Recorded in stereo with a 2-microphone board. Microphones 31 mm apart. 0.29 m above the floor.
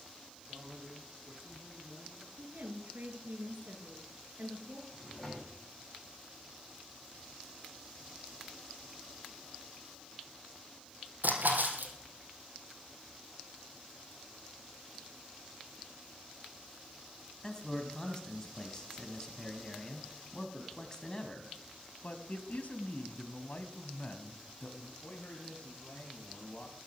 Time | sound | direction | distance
0.5 | a man speaking | 50° right (ahead or behind) | 8 m
2.4 | a woman speaking | 70° right (ahead or behind) | 5 m
4.9 | a drawer | 10° left (ahead or behind) | 5 m
11.2 | a splash | 80° right | 3.5 m
17.4 | a man speaking | 20° left (ahead or behind) | 2 m
22.0 | a man speaking | 50° left (ahead or behind) | 1.8 m
25.0 | a man speaking | 55° left (ahead or behind) | 2.5 m